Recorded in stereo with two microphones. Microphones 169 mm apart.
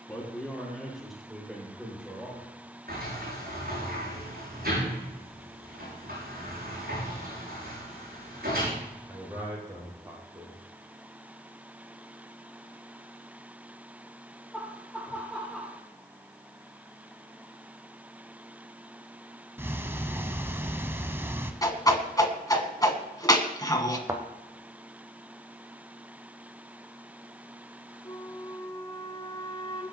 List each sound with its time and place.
0.1 s a man speaking: 10° left (ahead or behind), 5 m; by 2.5 s 10° right (ahead or behind), 8 m
2.9 s a sliding door: 70° right (ahead or behind), 8.5 m
9.1 s a man speaking: 25° right (ahead or behind), 7 m
14.5 s laughter: centre (ahead or behind), 7 m
19.6 s ticking: 15° right (ahead or behind), 1.0 m
21.6 s a whoosh: 20° left (ahead or behind), 1.5 m
24.1 s a thud: 15° right (ahead or behind), 2.5 m
28.1 s a flute: 25° left (ahead or behind), 1.3 m